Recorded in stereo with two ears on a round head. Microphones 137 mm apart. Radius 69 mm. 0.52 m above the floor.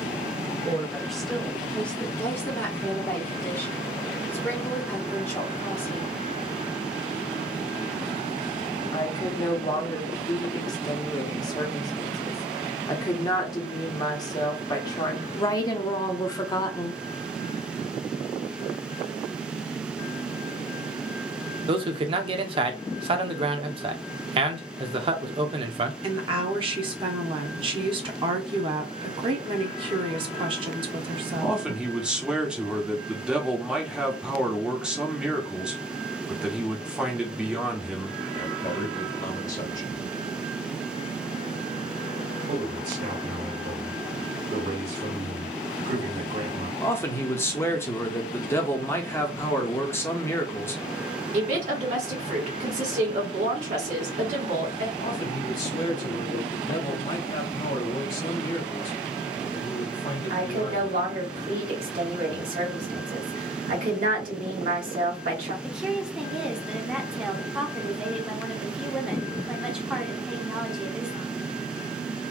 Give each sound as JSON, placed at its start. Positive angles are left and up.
{"t": 0.7, "sound": "a woman speaking", "side_deg": 0, "distance_m": 1.4}
{"t": 2.2, "sound": "a woman speaking", "side_deg": 15, "distance_m": 1.1}
{"t": 8.9, "sound": "a woman speaking", "side_deg": 25, "distance_m": 1.2}
{"t": 15.3, "sound": "a woman speaking", "side_deg": 25, "distance_m": 0.8}
{"t": 21.7, "sound": "a man speaking", "side_deg": -35, "distance_m": 0.8}
{"t": 26.0, "sound": "a woman speaking", "side_deg": -35, "distance_m": 1.0}
{"t": 31.4, "sound": "a man speaking", "side_deg": -5, "distance_m": 1.2}
{"t": 38.3, "sound": "a man speaking", "side_deg": 25, "distance_m": 1.8}
{"t": 42.5, "sound": "a man speaking", "side_deg": -50, "distance_m": 2.0}
{"t": 46.8, "sound": "a man speaking", "side_deg": 15, "distance_m": 1.0}
{"t": 51.3, "sound": "a woman speaking", "side_deg": -50, "distance_m": 1.9}
{"t": 55.0, "sound": "a man speaking", "side_deg": 45, "distance_m": 2.0}
{"t": 60.3, "sound": "a woman speaking", "side_deg": -55, "distance_m": 2.5}
{"t": 65.6, "sound": "a woman speaking", "side_deg": -5, "distance_m": 1.3}